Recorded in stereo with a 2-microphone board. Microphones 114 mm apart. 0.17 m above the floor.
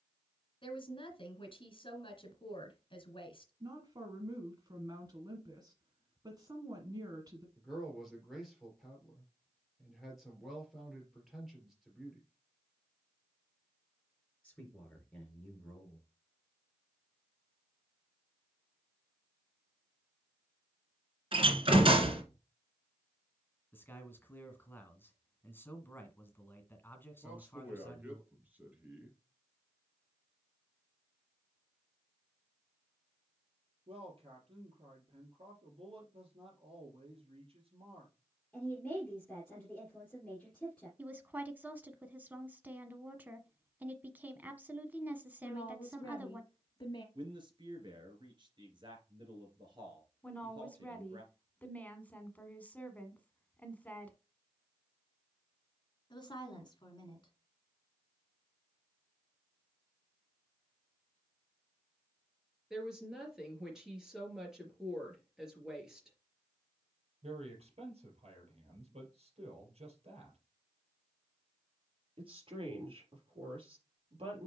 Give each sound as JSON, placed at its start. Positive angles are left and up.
{"t": 0.6, "sound": "a woman speaking", "side_deg": 50, "distance_m": 2.0}
{"t": 3.6, "sound": "a woman speaking", "side_deg": -35, "distance_m": 1.5}
{"t": 7.6, "sound": "a man speaking", "side_deg": 0, "distance_m": 4.0}
{"t": 14.4, "sound": "a man speaking", "side_deg": 10, "distance_m": 3.5}
{"t": 21.3, "sound": "a door slam", "side_deg": -50, "distance_m": 1.8}
{"t": 23.7, "sound": "a man speaking", "side_deg": 20, "distance_m": 1.7}
{"t": 27.2, "sound": "a man speaking", "side_deg": -15, "distance_m": 3.5}
{"t": 33.9, "sound": "a man speaking", "side_deg": -55, "distance_m": 4.0}
{"t": 38.5, "sound": "a woman speaking", "side_deg": 5, "distance_m": 3.5}
{"t": 41.0, "sound": "a woman speaking", "side_deg": -15, "distance_m": 1.1}
{"t": 45.4, "sound": "a woman speaking", "side_deg": 35, "distance_m": 2.5}
{"t": 47.1, "sound": "a man speaking", "side_deg": -45, "distance_m": 3.0}
{"t": 50.2, "sound": "a woman speaking", "side_deg": 15, "distance_m": 1.4}
{"t": 56.1, "sound": "a woman speaking", "side_deg": 40, "distance_m": 2.0}
{"t": 62.7, "sound": "a woman speaking", "side_deg": -5, "distance_m": 3.5}
{"t": 67.2, "sound": "a man speaking", "side_deg": -65, "distance_m": 3.5}
{"t": 72.2, "sound": "a woman speaking", "side_deg": -50, "distance_m": 4.5}